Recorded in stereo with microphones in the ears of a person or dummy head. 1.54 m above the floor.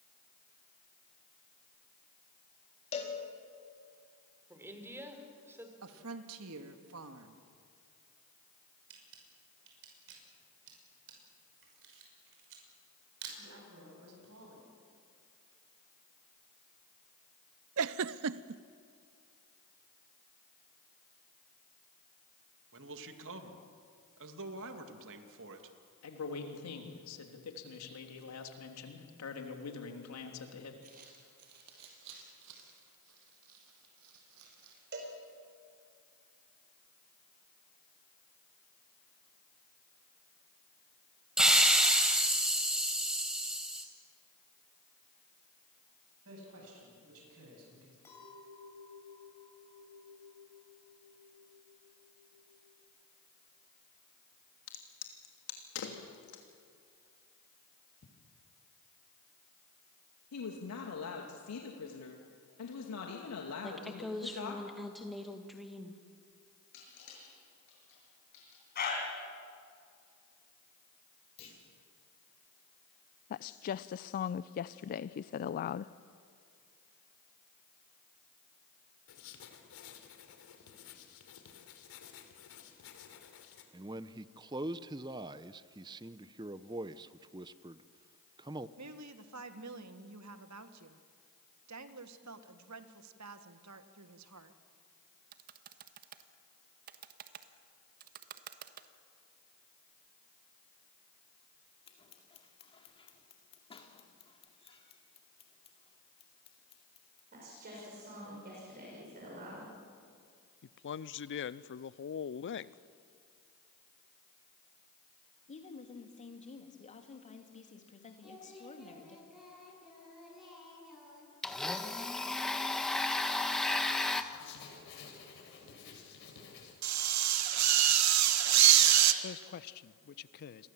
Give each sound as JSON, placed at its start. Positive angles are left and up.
{"t": 2.9, "sound": "a cowbell", "side_deg": 35, "distance_m": 4.0}
{"t": 4.5, "sound": "a woman speaking", "side_deg": -10, "distance_m": 4.0}
{"t": 5.8, "sound": "a woman speaking", "side_deg": -75, "distance_m": 2.0}
{"t": 8.9, "sound": "a camera shutter", "side_deg": -60, "distance_m": 6.0}
{"t": 13.4, "sound": "a woman speaking", "side_deg": -75, "distance_m": 8.5}
{"t": 17.8, "sound": "a giggle", "side_deg": -75, "distance_m": 0.6}
{"t": 22.7, "sound": "a man speaking", "side_deg": -65, "distance_m": 2.5}
{"t": 26.0, "sound": "a man speaking", "side_deg": 75, "distance_m": 3.0}
{"t": 30.8, "sound": "footsteps", "side_deg": -40, "distance_m": 3.0}
{"t": 34.9, "sound": "a cowbell", "side_deg": -55, "distance_m": 4.5}
{"t": 41.4, "sound": "a hiss", "side_deg": 0, "distance_m": 2.5}
{"t": 46.2, "sound": "a man speaking", "side_deg": -75, "distance_m": 9.0}
{"t": 48.0, "sound": "a clink", "side_deg": 15, "distance_m": 7.5}
{"t": 54.7, "sound": "a crack", "side_deg": 65, "distance_m": 3.0}
{"t": 58.0, "sound": "ticking", "side_deg": 45, "distance_m": 7.5}
{"t": 60.3, "sound": "a woman speaking", "side_deg": 85, "distance_m": 2.5}
{"t": 63.6, "sound": "a woman speaking", "side_deg": -5, "distance_m": 2.5}
{"t": 66.7, "sound": "crushing", "side_deg": 60, "distance_m": 8.5}
{"t": 68.8, "sound": "a dog barking", "side_deg": 45, "distance_m": 5.0}
{"t": 71.4, "sound": "a clunk", "side_deg": 30, "distance_m": 7.0}
{"t": 73.3, "sound": "a woman speaking", "side_deg": 50, "distance_m": 0.5}
{"t": 79.1, "sound": "writing", "side_deg": 70, "distance_m": 3.0}
{"t": 83.7, "sound": "a man speaking", "side_deg": -20, "distance_m": 0.8}
{"t": 88.8, "sound": "a woman speaking", "side_deg": -90, "distance_m": 1.5}
{"t": 95.3, "sound": "typing on a keyboard", "side_deg": -45, "distance_m": 1.2}
{"t": 101.9, "sound": "scissors", "side_deg": 25, "distance_m": 2.0}
{"t": 107.3, "sound": "a woman speaking", "side_deg": -45, "distance_m": 6.5}
{"t": 110.6, "sound": "a man speaking", "side_deg": 50, "distance_m": 0.6}
{"t": 115.5, "sound": "a woman speaking", "side_deg": 35, "distance_m": 2.5}
{"t": 118.2, "sound": "singing", "side_deg": 0, "distance_m": 8.5}
{"t": 121.4, "sound": "a blender", "side_deg": 5, "distance_m": 1.5}
{"t": 124.3, "sound": "writing", "side_deg": 65, "distance_m": 7.5}
{"t": 126.8, "sound": "a drill", "side_deg": -85, "distance_m": 1.7}
{"t": 129.2, "sound": "a man speaking", "side_deg": 50, "distance_m": 0.9}